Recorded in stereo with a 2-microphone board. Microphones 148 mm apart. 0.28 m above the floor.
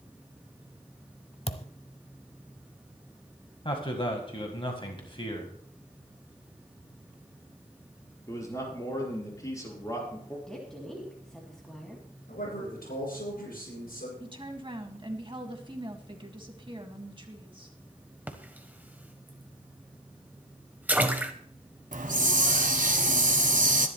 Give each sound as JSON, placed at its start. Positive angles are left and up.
{"t": 1.5, "sound": "a thud", "side_deg": 40, "distance_m": 0.7}
{"t": 3.6, "sound": "a man speaking", "side_deg": 35, "distance_m": 1.7}
{"t": 8.3, "sound": "a man speaking", "side_deg": 25, "distance_m": 5.5}
{"t": 10.5, "sound": "a woman speaking", "side_deg": 5, "distance_m": 2.5}
{"t": 12.3, "sound": "a man speaking", "side_deg": 80, "distance_m": 7.0}
{"t": 14.2, "sound": "a woman speaking", "side_deg": -35, "distance_m": 2.0}
{"t": 18.3, "sound": "a splash", "side_deg": -10, "distance_m": 1.3}
{"t": 21.9, "sound": "a hiss", "side_deg": -60, "distance_m": 1.3}